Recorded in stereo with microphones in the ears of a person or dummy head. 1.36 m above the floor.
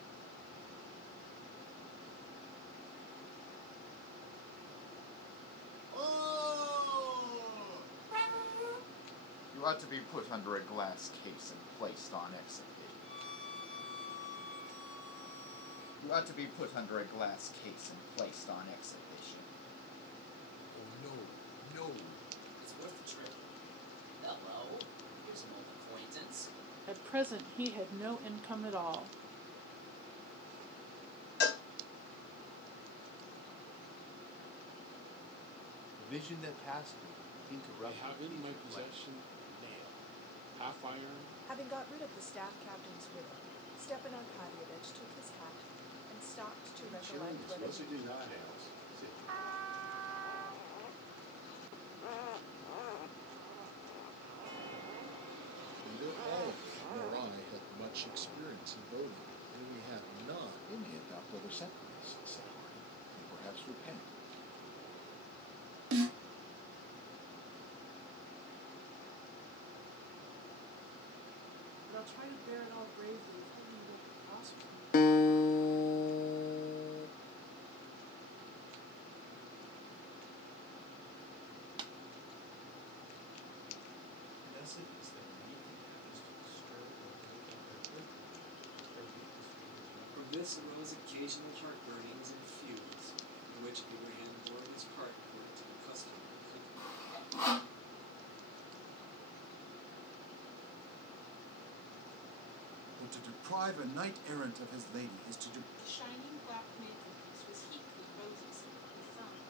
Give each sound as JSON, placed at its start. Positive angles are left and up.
{"t": 5.9, "sound": "a shout", "side_deg": -70, "distance_m": 1.9}
{"t": 8.1, "sound": "a cat meowing", "side_deg": -60, "distance_m": 1.4}
{"t": 9.5, "sound": "a man speaking", "side_deg": 20, "distance_m": 0.7}
{"t": 13.0, "sound": "a violin", "side_deg": -55, "distance_m": 3.5}
{"t": 16.0, "sound": "a man speaking", "side_deg": 50, "distance_m": 0.6}
{"t": 20.7, "sound": "a man speaking", "side_deg": 60, "distance_m": 0.7}
{"t": 22.6, "sound": "a man speaking", "side_deg": -60, "distance_m": 3.0}
{"t": 26.9, "sound": "a woman speaking", "side_deg": -10, "distance_m": 0.6}
{"t": 31.4, "sound": "a cowbell", "side_deg": 65, "distance_m": 2.5}
{"t": 36.0, "sound": "a man speaking", "side_deg": 0, "distance_m": 0.8}
{"t": 37.8, "sound": "a man speaking", "side_deg": -30, "distance_m": 0.7}
{"t": 41.5, "sound": "a woman speaking", "side_deg": 0, "distance_m": 0.7}
{"t": 46.8, "sound": "a man speaking", "side_deg": -50, "distance_m": 3.0}
{"t": 49.3, "sound": "a trumpet", "side_deg": -60, "distance_m": 0.6}
{"t": 54.4, "sound": "a chime", "side_deg": -50, "distance_m": 2.5}
{"t": 55.8, "sound": "a man speaking", "side_deg": -55, "distance_m": 0.7}
{"t": 60.7, "sound": "a man speaking", "side_deg": 10, "distance_m": 0.7}
{"t": 65.9, "sound": "a snare drum", "side_deg": -70, "distance_m": 1.2}
{"t": 71.9, "sound": "a woman speaking", "side_deg": -60, "distance_m": 1.2}
{"t": 74.9, "sound": "a guitar", "side_deg": 40, "distance_m": 0.6}
{"t": 81.8, "sound": "tapping", "side_deg": -20, "distance_m": 0.7}
{"t": 84.4, "sound": "a man speaking", "side_deg": -70, "distance_m": 3.5}
{"t": 90.2, "sound": "a man speaking", "side_deg": -50, "distance_m": 3.0}
{"t": 96.8, "sound": "sawing", "side_deg": 20, "distance_m": 1.8}
{"t": 103.0, "sound": "a man speaking", "side_deg": -75, "distance_m": 0.9}
{"t": 105.8, "sound": "a woman speaking", "side_deg": 40, "distance_m": 2.5}